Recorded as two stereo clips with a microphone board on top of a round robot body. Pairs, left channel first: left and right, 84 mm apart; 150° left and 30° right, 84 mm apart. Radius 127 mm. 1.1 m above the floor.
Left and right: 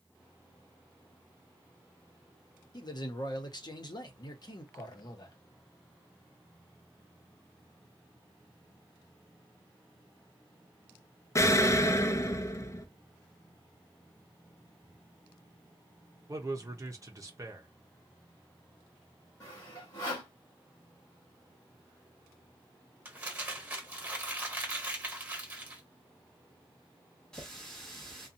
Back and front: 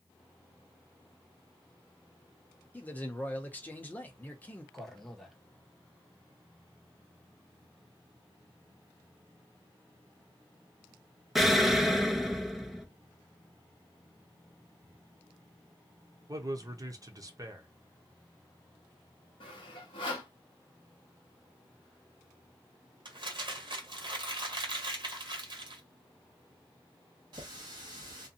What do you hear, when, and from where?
2.7 s a man speaking: 85° left, 1.1 m
4.7 s a man speaking: 60° left, 1.1 m
11.3 s an explosion: 55° left, 0.7 m
16.3 s a man speaking: 55° right, 0.8 m
19.4 s sawing: 140° left, 0.9 m
23.1 s crumpling: 20° right, 1.5 m
27.3 s a running tap: 10° left, 1.0 m